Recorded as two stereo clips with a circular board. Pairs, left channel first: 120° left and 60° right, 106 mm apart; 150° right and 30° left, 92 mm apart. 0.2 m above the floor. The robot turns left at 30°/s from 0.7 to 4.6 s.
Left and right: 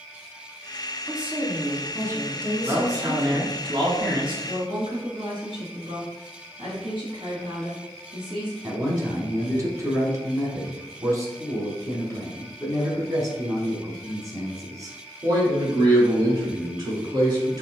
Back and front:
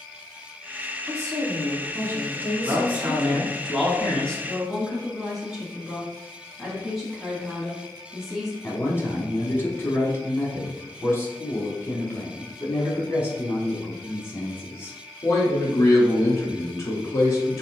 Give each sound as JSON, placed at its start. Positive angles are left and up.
{"t": 1.1, "sound": "a woman speaking", "azimuth_deg": 20, "distance_m": 1.2}
{"t": 2.6, "sound": "a man speaking", "azimuth_deg": -20, "distance_m": 1.8}
{"t": 4.5, "sound": "a woman speaking", "azimuth_deg": -55, "distance_m": 1.6}
{"t": 8.6, "sound": "a man speaking", "azimuth_deg": -100, "distance_m": 1.4}
{"t": 15.2, "sound": "a man speaking", "azimuth_deg": -95, "distance_m": 2.0}